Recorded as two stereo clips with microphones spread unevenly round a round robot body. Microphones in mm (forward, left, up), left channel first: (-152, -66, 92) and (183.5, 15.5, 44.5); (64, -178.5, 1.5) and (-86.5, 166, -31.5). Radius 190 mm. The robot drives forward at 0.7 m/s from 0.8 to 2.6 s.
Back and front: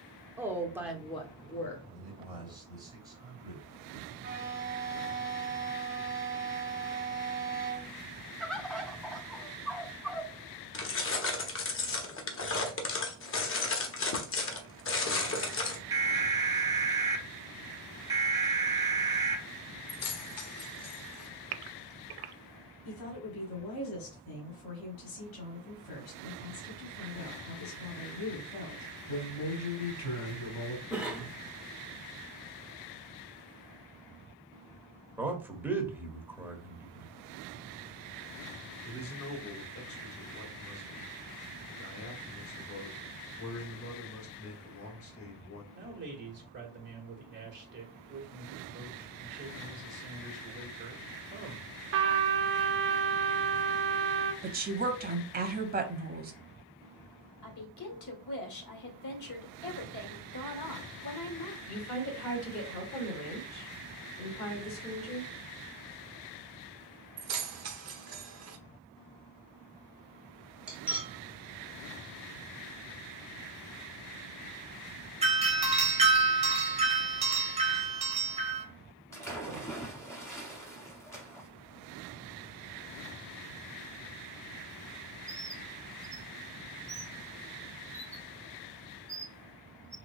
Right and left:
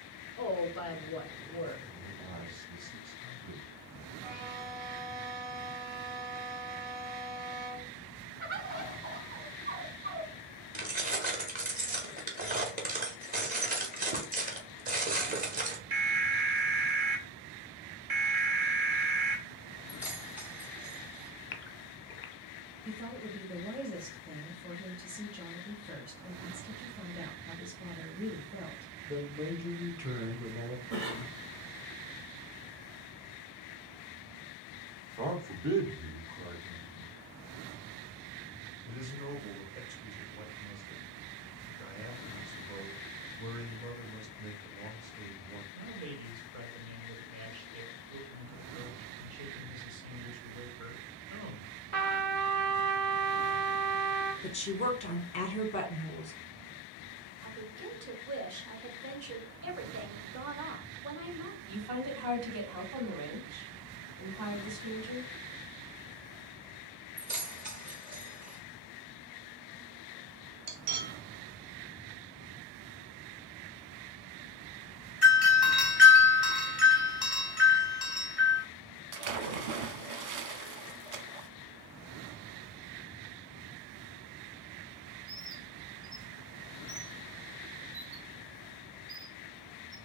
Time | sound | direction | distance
0.4 | a woman speaking | 55° right | 0.8 m
1.9 | a man speaking | 80° left | 2.5 m
4.2 | a violin | 80° left | 2.5 m
8.4 | a bird | 95° left | 0.8 m
10.7 | keys jangling | 155° left | 0.9 m
15.9 | an alarm | 80° left | 1.1 m
19.9 | keys jangling | 170° right | 0.7 m
21.5 | a gasp | straight ahead | 0.6 m
22.9 | a woman speaking | 160° right | 1.8 m
29.1 | a man speaking | 165° right | 1.7 m
30.9 | a cough | 90° left | 1.4 m
35.2 | a man speaking | 65° left | 1.1 m
38.9 | a man speaking | 150° left | 1.4 m
45.7 | a man speaking | 65° left | 1.7 m
51.9 | a trumpet | 55° left | 1.0 m
54.4 | a woman speaking | straight ahead | 1.0 m
57.4 | a woman speaking | 160° left | 1.8 m
61.7 | a woman speaking | 145° left | 2.5 m
67.2 | keys jangling | 50° left | 0.9 m
70.7 | cutlery clinking | 100° left | 1.0 m
75.2 | a doorbell | 40° left | 1.3 m
79.1 | a splash | 115° left | 0.7 m
85.3 | a bird | 75° left | 1.1 m